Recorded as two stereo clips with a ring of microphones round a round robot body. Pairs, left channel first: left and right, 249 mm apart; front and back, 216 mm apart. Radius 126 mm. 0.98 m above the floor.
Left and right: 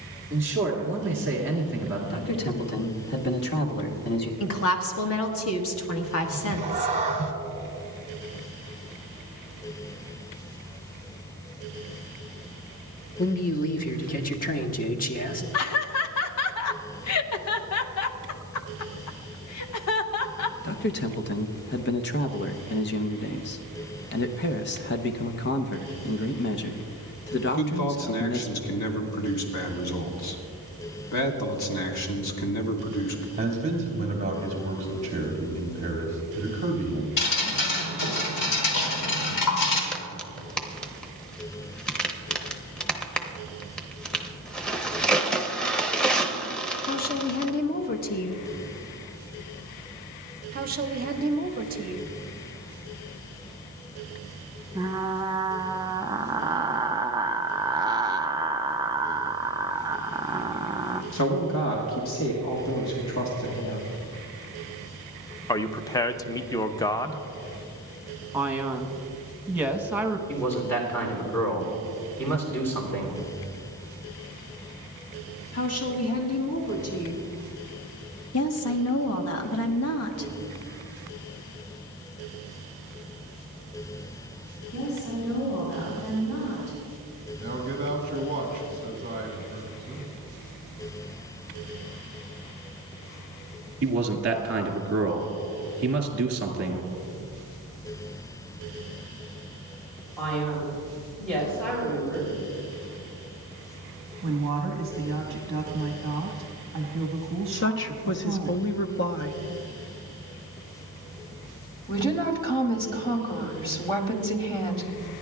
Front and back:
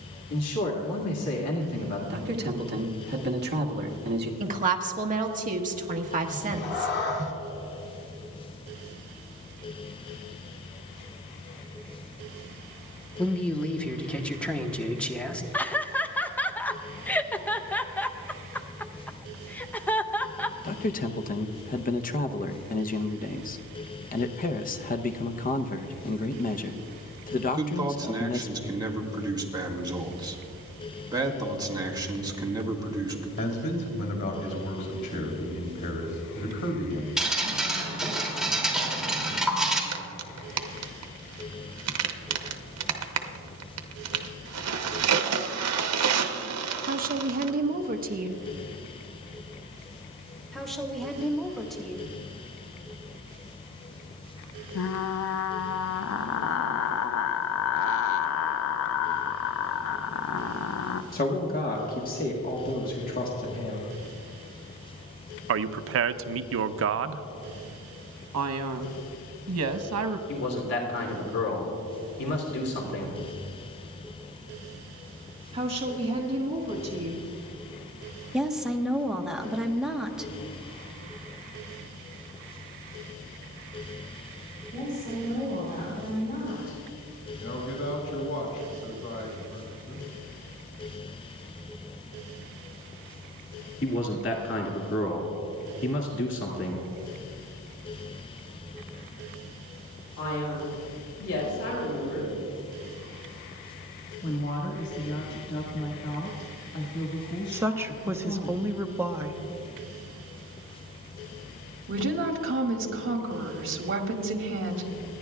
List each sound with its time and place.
0.3 s a man speaking: 10° right, 2.0 m
2.1 s a man speaking: 140° left, 1.6 m
4.4 s a woman speaking: 125° left, 1.5 m
6.3 s a cat meowing: 35° right, 1.3 m
13.2 s a man speaking: 80° left, 1.0 m
15.5 s laughter: 80° left, 0.8 m
20.6 s a man speaking: 45° left, 0.8 m
27.5 s a man speaking: 105° left, 1.9 m
33.4 s a man speaking: 30° right, 3 m
37.2 s dripping: 95° left, 2.5 m
39.9 s a crack: 175° left, 0.8 m
46.8 s a woman speaking: 140° left, 0.9 m
50.5 s a woman speaking: 85° right, 0.9 m
54.8 s frying: 15° right, 0.5 m
61.1 s a man speaking: 50° left, 1.5 m
65.5 s a man speaking: 165° left, 0.6 m
68.3 s a man speaking: 175° right, 1.0 m
70.3 s a man speaking: 10° left, 3 m
75.5 s a woman speaking: 115° left, 1.8 m
78.3 s a woman speaking: 90° left, 1.2 m
84.7 s a woman speaking: 50° left, 4.5 m
87.4 s a man speaking: 35° right, 2 m
93.8 s a man speaking: 45° right, 2 m
100.2 s a man speaking: 5° left, 5.5 m
104.2 s a woman speaking: 50° right, 1.4 m
107.5 s a woman speaking: 105° left, 0.9 m
111.9 s a woman speaking: 160° left, 1.7 m